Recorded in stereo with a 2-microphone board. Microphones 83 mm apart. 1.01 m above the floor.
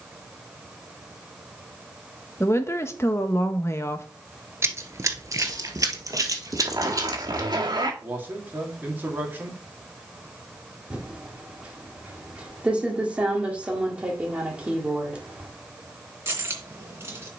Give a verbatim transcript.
The winter is still a long way off. Was it an insurrection? This is the sound of someone typing on a keyboard.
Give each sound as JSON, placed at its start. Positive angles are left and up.
{"t": 2.4, "sound": "a woman speaking", "side_deg": 35, "distance_m": 1.0}
{"t": 4.6, "sound": "running footsteps", "side_deg": -35, "distance_m": 1.1}
{"t": 6.6, "sound": "a zipper", "side_deg": -65, "distance_m": 1.8}
{"t": 8.0, "sound": "a man speaking", "side_deg": -25, "distance_m": 2.0}
{"t": 10.9, "sound": "typing on a keyboard", "side_deg": -15, "distance_m": 1.7}
{"t": 16.3, "sound": "a dropped coin", "side_deg": -35, "distance_m": 2.5}